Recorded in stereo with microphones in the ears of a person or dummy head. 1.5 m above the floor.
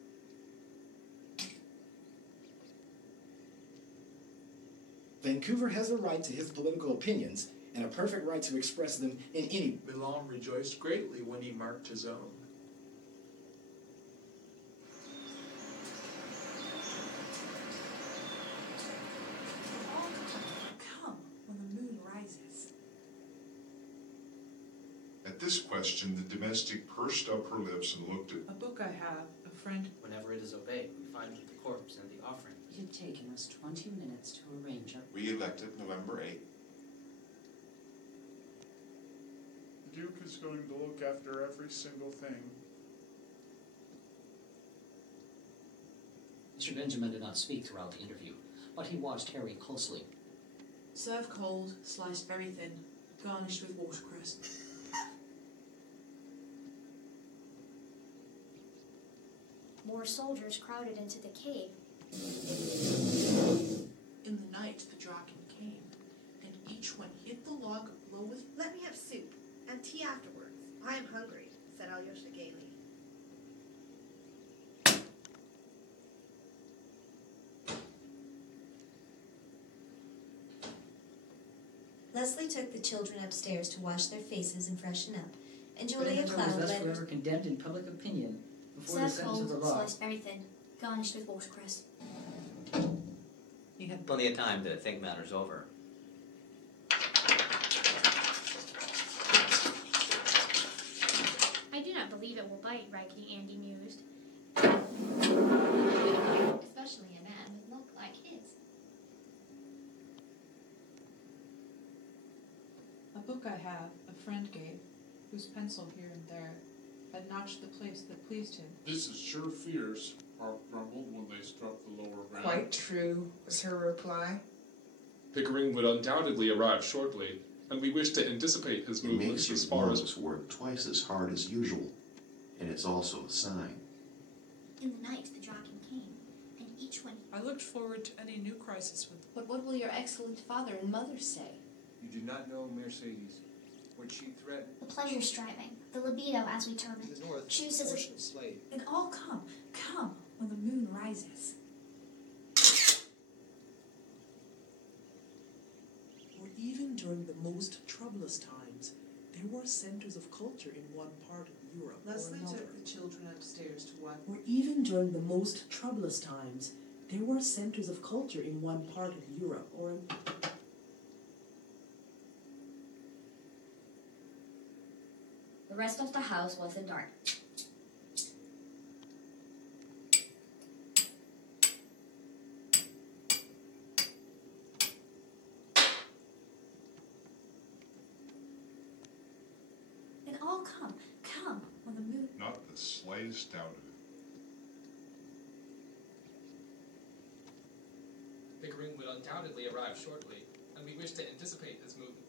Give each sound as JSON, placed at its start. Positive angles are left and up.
{"t": 1.4, "sound": "crushing", "side_deg": 10, "distance_m": 0.8}
{"t": 5.2, "sound": "a man speaking", "side_deg": -45, "distance_m": 0.9}
{"t": 9.8, "sound": "a man speaking", "side_deg": -70, "distance_m": 1.0}
{"t": 14.8, "sound": "dripping", "side_deg": -50, "distance_m": 1.1}
{"t": 19.7, "sound": "a woman speaking", "side_deg": -70, "distance_m": 1.0}
{"t": 25.2, "sound": "a man speaking", "side_deg": -85, "distance_m": 1.4}
{"t": 28.5, "sound": "a woman speaking", "side_deg": -65, "distance_m": 0.8}
{"t": 30.0, "sound": "a man speaking", "side_deg": 70, "distance_m": 1.1}
{"t": 32.7, "sound": "a woman speaking", "side_deg": -70, "distance_m": 1.6}
{"t": 35.1, "sound": "a man speaking", "side_deg": 50, "distance_m": 1.2}
{"t": 39.9, "sound": "a man speaking", "side_deg": 50, "distance_m": 0.8}
{"t": 46.6, "sound": "a man speaking", "side_deg": -20, "distance_m": 0.8}
{"t": 51.0, "sound": "a woman speaking", "side_deg": -75, "distance_m": 0.9}
{"t": 54.4, "sound": "breathing", "side_deg": -15, "distance_m": 0.7}
{"t": 59.8, "sound": "a woman speaking", "side_deg": 70, "distance_m": 0.6}
{"t": 62.1, "sound": "tape being pulled", "side_deg": -75, "distance_m": 1.3}
{"t": 64.2, "sound": "a woman speaking", "side_deg": -85, "distance_m": 1.0}
{"t": 68.6, "sound": "a woman speaking", "side_deg": -75, "distance_m": 1.3}
{"t": 74.8, "sound": "a door slam", "side_deg": -15, "distance_m": 0.7}
{"t": 77.7, "sound": "a thud", "side_deg": -45, "distance_m": 1.8}
{"t": 82.1, "sound": "a woman speaking", "side_deg": 55, "distance_m": 1.5}
{"t": 86.0, "sound": "a man speaking", "side_deg": -40, "distance_m": 1.1}
{"t": 88.9, "sound": "a woman speaking", "side_deg": 60, "distance_m": 0.8}
{"t": 92.0, "sound": "a sliding door", "side_deg": 30, "distance_m": 0.8}
{"t": 93.8, "sound": "a man speaking", "side_deg": 50, "distance_m": 0.6}
{"t": 96.9, "sound": "a rattle", "side_deg": 55, "distance_m": 1.0}
{"t": 101.7, "sound": "a woman speaking", "side_deg": -80, "distance_m": 0.6}
{"t": 104.6, "sound": "a sliding door", "side_deg": -55, "distance_m": 1.6}
{"t": 106.6, "sound": "a woman speaking", "side_deg": -45, "distance_m": 1.7}
{"t": 113.1, "sound": "a woman speaking", "side_deg": 35, "distance_m": 0.7}
{"t": 118.8, "sound": "a man speaking", "side_deg": -35, "distance_m": 1.3}
{"t": 122.3, "sound": "a woman speaking", "side_deg": -25, "distance_m": 1.2}
{"t": 125.3, "sound": "a man speaking", "side_deg": -15, "distance_m": 0.8}
{"t": 129.0, "sound": "a man speaking", "side_deg": -5, "distance_m": 0.9}
{"t": 134.8, "sound": "a woman speaking", "side_deg": -70, "distance_m": 1.3}
{"t": 137.3, "sound": "a woman speaking", "side_deg": 70, "distance_m": 0.6}
{"t": 139.3, "sound": "a woman speaking", "side_deg": 80, "distance_m": 0.7}
{"t": 142.0, "sound": "a man speaking", "side_deg": -15, "distance_m": 0.6}
{"t": 144.8, "sound": "a woman speaking", "side_deg": 20, "distance_m": 0.7}
{"t": 147.0, "sound": "a man speaking", "side_deg": 50, "distance_m": 0.7}
{"t": 148.7, "sound": "a woman speaking", "side_deg": 90, "distance_m": 1.2}
{"t": 152.6, "sound": "a camera shutter", "side_deg": -75, "distance_m": 0.7}
{"t": 156.4, "sound": "a woman speaking", "side_deg": 50, "distance_m": 0.8}
{"t": 162.0, "sound": "a woman speaking", "side_deg": -70, "distance_m": 1.1}
{"t": 164.3, "sound": "a woman speaking", "side_deg": -65, "distance_m": 1.6}
{"t": 170.1, "sound": "knocking", "side_deg": -40, "distance_m": 1.5}
{"t": 175.7, "sound": "a woman speaking", "side_deg": -85, "distance_m": 1.6}
{"t": 177.2, "sound": "a splash", "side_deg": -45, "distance_m": 1.8}
{"t": 180.1, "sound": "hammering", "side_deg": 40, "distance_m": 1.4}
{"t": 185.8, "sound": "a clap", "side_deg": -50, "distance_m": 1.6}
{"t": 190.3, "sound": "a woman speaking", "side_deg": -70, "distance_m": 1.1}
{"t": 192.4, "sound": "a man speaking", "side_deg": 50, "distance_m": 1.6}
{"t": 198.6, "sound": "a man speaking", "side_deg": 60, "distance_m": 1.2}